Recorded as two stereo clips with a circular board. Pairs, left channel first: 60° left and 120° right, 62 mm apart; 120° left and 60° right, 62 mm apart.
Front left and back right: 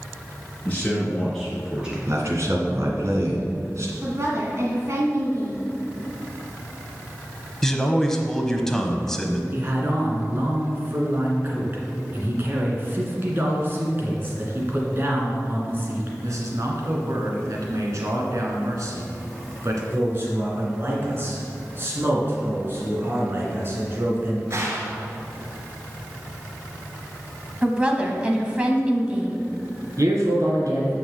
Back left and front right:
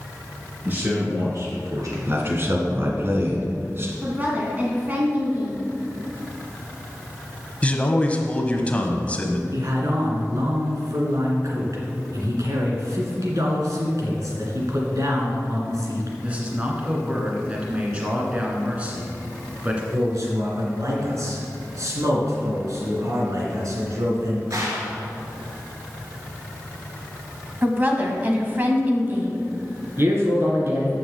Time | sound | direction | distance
0.7 | a man speaking | 5° right | 3 m
2.1 | a man speaking | 100° right | 2.5 m
4.0 | a woman speaking | 115° right | 2.5 m
7.6 | a man speaking | 130° left | 1.0 m
9.5 | a man speaking | 75° right | 2.5 m
16.2 | a man speaking | 125° right | 2 m
19.9 | a man speaking | 75° right | 2.5 m
24.5 | a gunshot | 85° right | 2 m
27.6 | a woman speaking | 70° right | 1.4 m
30.0 | a man speaking | 105° right | 3 m